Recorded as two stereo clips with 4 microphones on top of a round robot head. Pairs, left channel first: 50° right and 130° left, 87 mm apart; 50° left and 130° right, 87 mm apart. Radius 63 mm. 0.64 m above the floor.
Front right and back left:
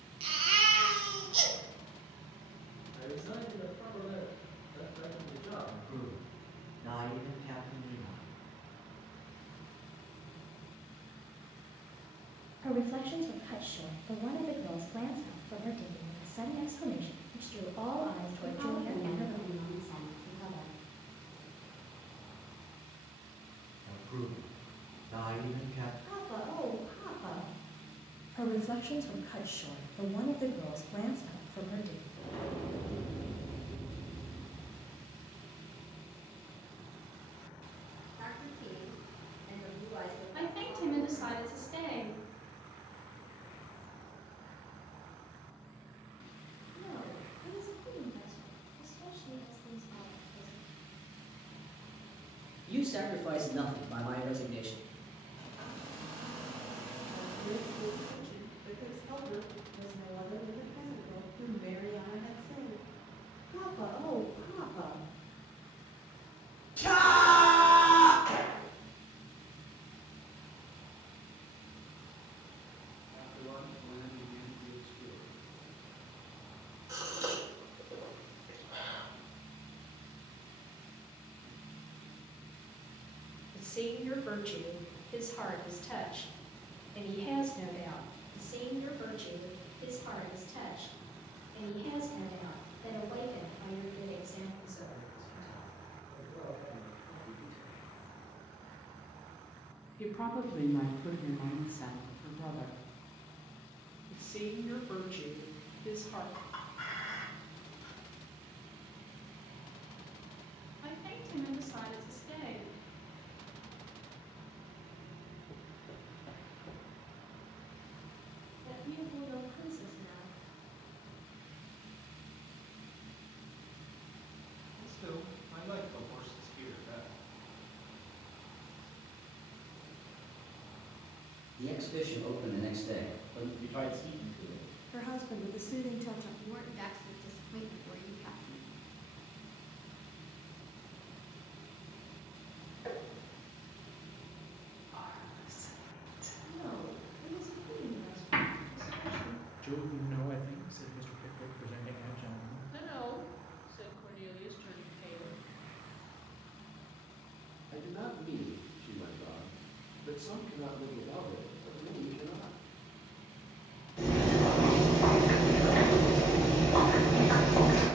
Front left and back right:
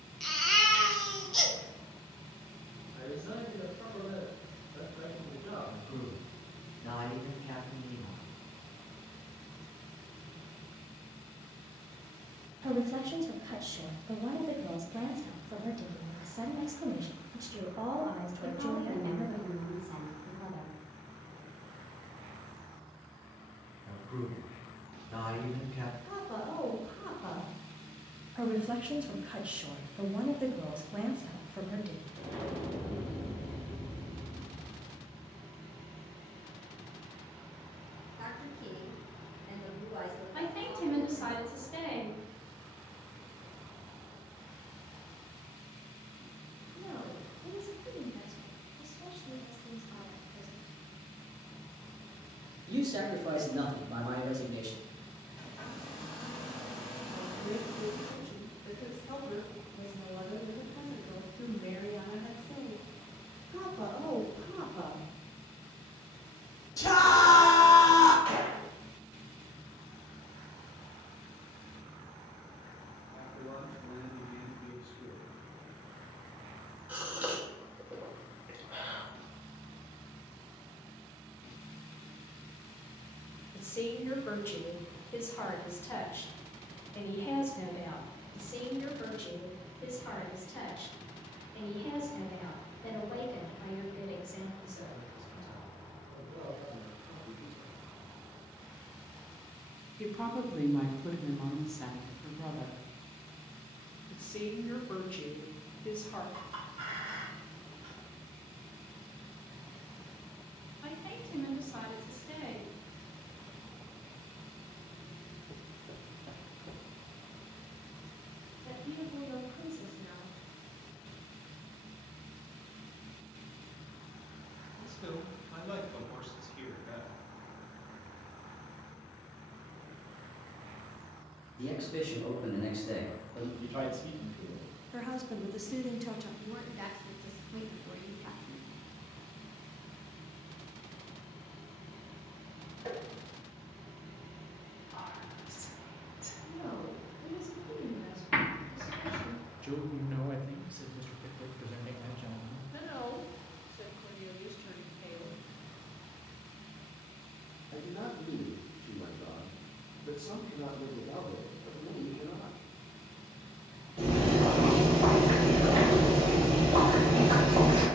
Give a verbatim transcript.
I resigned in a proper manner, left liking the job. Approved. Not even Captain Nemo. Her reflections were cut short, for one of the girls glanced up from her digging with a sudden exclamation which drew all eyes toward Julia and her brother. Approved. Not even Captain... Papa, oh, Papa. Her reflections were cut short, for one of the girls glanced up from her digging. Doctor King and the blue eyes looked I thanked him and decided to stay. No, it is a good investment, especially as things are at present. You sacrificed nothing by my resignation. Contrary to your prediction, the cook's helper was no other than the peasant girl whom Mariana had saved. Papa, oh, Papa. After lunch, the land began to be explored. But seeing your virtue, his heart is touched. And he has no doubt. Seeing your virtue, his heart is touched. And he has no doubt been awakened by your good example. Sorry, Jacinta. A glove and a coffee detail. He probably might put in a minor cent for brother. But seeing your virtue, his heart... I thanked him and decided to stay. That beautiful young princess now. And still, I like the horses here better. The exhibition opened the next day, but... You tried speaking to her? Her husband with a soothing ta-ta. You weren't vexed with disappointment, were you, Captain? No, it was a good investment, especially... Joe, you know, I think, said Mister Pickwick, presenting that gentleman. I know, said Cornelius, turning pale. I do not mean, she went on, that some cannot live without it, but many cannot.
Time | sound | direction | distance
0.2 | a baby crying | 135° left | 0.5 m
2.9 | a man speaking | 80° right | 1.6 m
5.6 | a man speaking | 85° left | 1.6 m
12.6 | a woman speaking | 165° right | 0.7 m
18.4 | a woman speaking | 130° right | 1.4 m
23.9 | a man speaking | 125° left | 1.6 m
26.1 | a woman speaking | 10° left | 0.8 m
28.4 | a woman speaking | 65° right | 0.5 m
32.1 | an explosion | 75° right | 1.5 m
38.2 | a woman speaking | 175° left | 1.0 m
40.3 | a woman speaking | 120° left | 1.5 m
46.7 | a woman speaking | 45° right | 1.1 m
52.7 | a man speaking | 150° right | 0.9 m
55.4 | a hair dryer | 135° left | 1.9 m
57.1 | a woman speaking | 105° left | 1.9 m
63.5 | a woman speaking | 95° right | 1.7 m
66.8 | a scream | 20° left | 0.7 m
68.2 | a gunshot | 115° right | 1.7 m
73.1 | a man speaking | 90° left | 1.4 m
76.9 | a gasp | 165° left | 0.9 m
83.5 | a woman speaking | 20° left | 0.7 m
88.3 | a woman speaking | 125° left | 1.9 m
94.6 | a man speaking | 105° right | 1.6 m
100.0 | a woman speaking | 30° right | 0.6 m
104.1 | a woman speaking | straight ahead | 0.6 m
106.3 | a clink | 110° right | 1.2 m
110.8 | a woman speaking | 110° left | 1.3 m
115.5 | footsteps | 30° right | 0.8 m
118.6 | a woman speaking | 105° left | 1.5 m
124.8 | a man speaking | 130° left | 0.9 m
131.6 | a man speaking | 115° left | 0.7 m
133.6 | a man speaking | 90° right | 1.0 m
134.9 | a woman speaking | 40° right | 0.5 m
136.4 | a woman speaking | 140° right | 0.6 m
142.8 | tapping | 125° right | 1.4 m
144.9 | whispering | 100° left | 1.3 m
146.4 | a woman speaking | 90° left | 1.8 m
148.3 | typing on a keyboard | 125° left | 1.4 m
149.6 | a man speaking | 90° right | 0.5 m
152.7 | a woman speaking | 10° left | 0.6 m
157.7 | a man speaking | 70° left | 1.5 m
164.0 | boiling | 125° right | 1.5 m